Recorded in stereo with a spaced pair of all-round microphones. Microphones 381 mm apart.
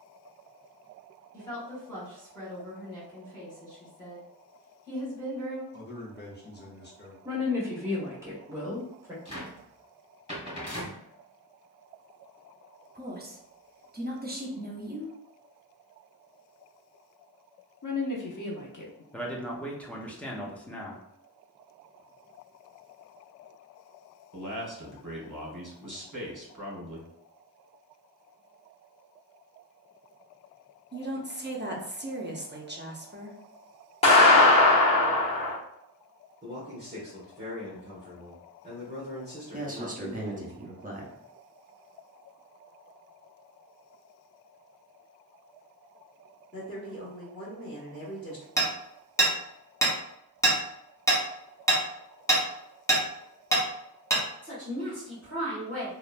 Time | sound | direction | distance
1.3 | a woman speaking | 10° left (ahead or behind) | 1.6 m
5.7 | a man speaking | 25° left (ahead or behind) | 0.8 m
7.2 | a woman speaking | 5° right (ahead or behind) | 1.2 m
9.2 | a cupboard door | 15° right (ahead or behind) | 1.8 m
12.9 | a woman speaking | 25° right (ahead or behind) | 0.6 m
17.8 | a woman speaking | 55° left (ahead or behind) | 0.6 m
19.1 | a man speaking | 5° left (ahead or behind) | 0.5 m
24.3 | a man speaking | 50° right (ahead or behind) | 1.1 m
30.9 | a woman speaking | 30° right (ahead or behind) | 0.5 m
34.0 | a clap | 15° left (ahead or behind) | 1.2 m
36.4 | a man speaking | 25° right (ahead or behind) | 1.0 m
39.5 | a man speaking | 20° right (ahead or behind) | 0.6 m
46.5 | a woman speaking | 30° left (ahead or behind) | 0.8 m
48.6 | hammering | 10° left (ahead or behind) | 0.9 m
54.4 | a woman speaking | 40° right (ahead or behind) | 1.3 m